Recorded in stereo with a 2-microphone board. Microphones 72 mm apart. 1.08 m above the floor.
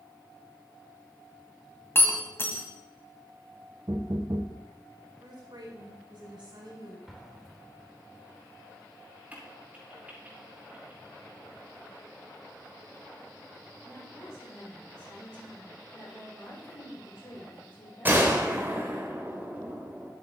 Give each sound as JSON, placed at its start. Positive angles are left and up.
{"t": 1.9, "sound": "breaking glass", "side_deg": 25, "distance_m": 1.5}
{"t": 3.9, "sound": "knocking", "side_deg": -45, "distance_m": 0.7}
{"t": 5.2, "sound": "a woman speaking", "side_deg": -70, "distance_m": 4.5}
{"t": 7.1, "sound": "an explosion", "side_deg": 0, "distance_m": 1.7}
{"t": 9.3, "sound": "a crack", "side_deg": -20, "distance_m": 2.5}
{"t": 13.8, "sound": "a woman speaking", "side_deg": 40, "distance_m": 4.5}
{"t": 18.1, "sound": "a gunshot", "side_deg": -30, "distance_m": 1.8}